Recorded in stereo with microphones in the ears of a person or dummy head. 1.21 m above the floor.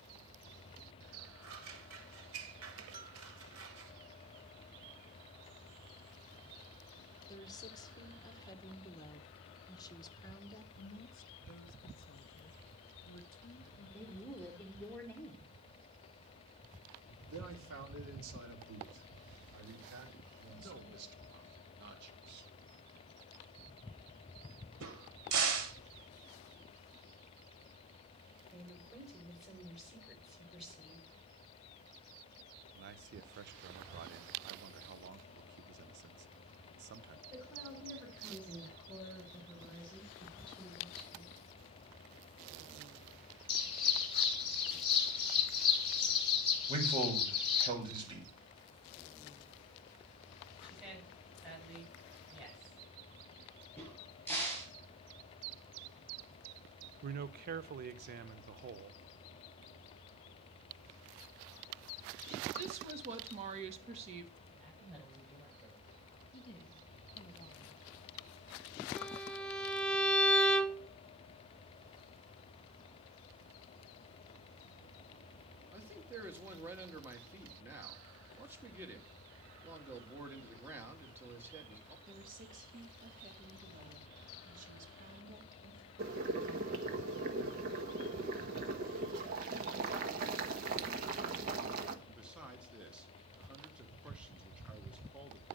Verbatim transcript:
There were six feet of headroom below, and she was prone deck amongst those beside her. There were two they rule it in your name. Then I found it inside a boot. I repacked it once. No, Mister Not yours. I am acquainted with some of your secrets, you perceive. When I see a fresh burner brought in, I wonder how long he will keep his innocence. Sometimes. The cloud never comes in the corner of the horizon for two years. Wingfold held his beat. She said, sadly, yes. Renaud carefully examined the hole. This was what Marius perceived. There is one right under my feet now. Watch me get him. Longueville bored into the ground until his head was up. There were six feet of headroom below, and she was prone up. Besides this, hundreds of questions which I was called upon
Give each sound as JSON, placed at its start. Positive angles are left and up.
{"t": 1.4, "sound": "scissors", "side_deg": -65, "distance_m": 1.5}
{"t": 2.9, "sound": "a bell", "side_deg": -45, "distance_m": 1.3}
{"t": 7.3, "sound": "a woman speaking", "side_deg": 20, "distance_m": 1.0}
{"t": 10.8, "sound": "a woman speaking", "side_deg": 65, "distance_m": 0.8}
{"t": 13.9, "sound": "a man speaking", "side_deg": 10, "distance_m": 1.2}
{"t": 17.3, "sound": "a man speaking", "side_deg": -80, "distance_m": 2.5}
{"t": 20.6, "sound": "a man speaking", "side_deg": -60, "distance_m": 1.9}
{"t": 24.8, "sound": "a crack", "side_deg": -70, "distance_m": 1.8}
{"t": 28.5, "sound": "a woman speaking", "side_deg": -5, "distance_m": 4.0}
{"t": 32.7, "sound": "a man speaking", "side_deg": -50, "distance_m": 0.7}
{"t": 37.3, "sound": "a woman speaking", "side_deg": 5, "distance_m": 4.5}
{"t": 43.5, "sound": "a bird", "side_deg": 25, "distance_m": 1.9}
{"t": 46.7, "sound": "a man speaking", "side_deg": -25, "distance_m": 4.5}
{"t": 50.6, "sound": "a woman speaking", "side_deg": 0, "distance_m": 8.0}
{"t": 53.8, "sound": "a crack", "side_deg": 10, "distance_m": 7.0}
{"t": 57.0, "sound": "a man speaking", "side_deg": -45, "distance_m": 0.7}
{"t": 62.6, "sound": "a woman speaking", "side_deg": -40, "distance_m": 1.9}
{"t": 64.5, "sound": "a man speaking", "side_deg": -5, "distance_m": 7.0}
{"t": 66.3, "sound": "a woman speaking", "side_deg": 30, "distance_m": 1.5}
{"t": 69.0, "sound": "a violin", "side_deg": 5, "distance_m": 0.7}
{"t": 75.7, "sound": "a man speaking", "side_deg": -15, "distance_m": 1.9}
{"t": 82.1, "sound": "a woman speaking", "side_deg": -50, "distance_m": 3.0}
{"t": 86.0, "sound": "boiling", "side_deg": -50, "distance_m": 1.4}
{"t": 92.0, "sound": "a man speaking", "side_deg": -10, "distance_m": 1.4}